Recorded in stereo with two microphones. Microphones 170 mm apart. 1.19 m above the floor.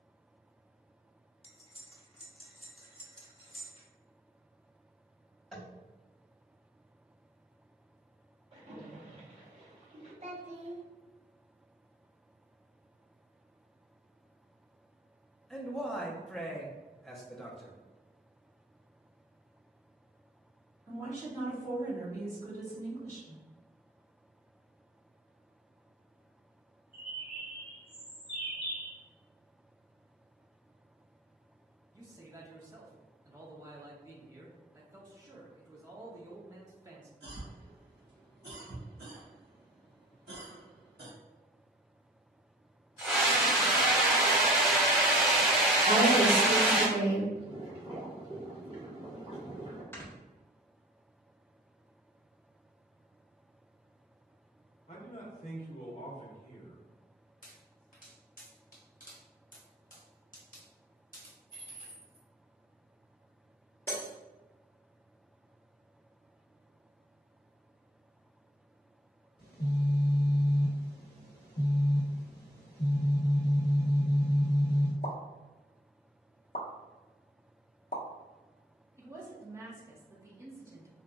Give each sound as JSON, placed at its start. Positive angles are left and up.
{"t": 1.4, "sound": "cutlery clinking", "side_deg": 30, "distance_m": 0.6}
{"t": 5.5, "sound": "tapping", "side_deg": 0, "distance_m": 1.1}
{"t": 8.5, "sound": "a splash", "side_deg": -35, "distance_m": 0.8}
{"t": 10.2, "sound": "a child speaking", "side_deg": -40, "distance_m": 0.5}
{"t": 15.5, "sound": "a man speaking", "side_deg": 0, "distance_m": 0.7}
{"t": 20.9, "sound": "a woman speaking", "side_deg": -20, "distance_m": 1.2}
{"t": 26.9, "sound": "a bird", "side_deg": -65, "distance_m": 2.0}
{"t": 31.9, "sound": "a man speaking", "side_deg": -20, "distance_m": 0.6}
{"t": 37.2, "sound": "a cough", "side_deg": -85, "distance_m": 1.6}
{"t": 43.0, "sound": "a scream", "side_deg": -20, "distance_m": 0.7}
{"t": 45.9, "sound": "a woman speaking", "side_deg": -65, "distance_m": 2.0}
{"t": 47.4, "sound": "boiling", "side_deg": -35, "distance_m": 1.3}
{"t": 49.9, "sound": "snoring", "side_deg": 10, "distance_m": 0.6}
{"t": 54.9, "sound": "a man speaking", "side_deg": 40, "distance_m": 0.8}
{"t": 57.4, "sound": "a pop", "side_deg": 50, "distance_m": 0.8}
{"t": 61.5, "sound": "a dropped coin", "side_deg": -35, "distance_m": 0.7}
{"t": 63.9, "sound": "breaking glass", "side_deg": 15, "distance_m": 0.8}
{"t": 69.4, "sound": "a phone buzzing", "side_deg": 75, "distance_m": 0.7}
{"t": 75.0, "sound": "a pop", "side_deg": 55, "distance_m": 0.6}
{"t": 79.0, "sound": "a woman speaking", "side_deg": -15, "distance_m": 0.7}